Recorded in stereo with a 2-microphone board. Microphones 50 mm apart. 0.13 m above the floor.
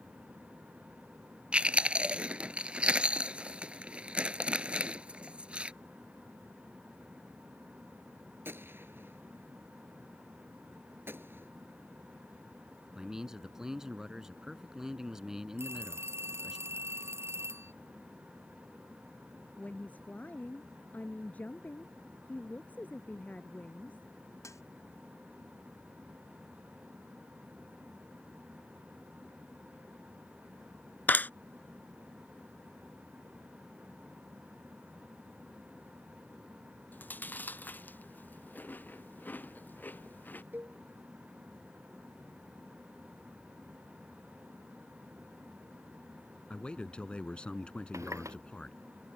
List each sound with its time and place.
1.5 s chewing: 20° right (ahead or behind)
8.4 s a gunshot: 50° right (ahead or behind)
12.9 s a man speaking: 10° right (ahead or behind)
15.6 s a phone ringing: 60° right (ahead or behind)
19.6 s a woman speaking: 30° left (ahead or behind)
24.4 s dishes clattering: 75° left (ahead or behind)
31.1 s a clap: 35° left (ahead or behind)
36.9 s chewing: 40° left (ahead or behind)
40.5 s a cowbell: 40° right (ahead or behind)
46.5 s a man speaking: 20° left (ahead or behind)
47.9 s a running tap: 85° right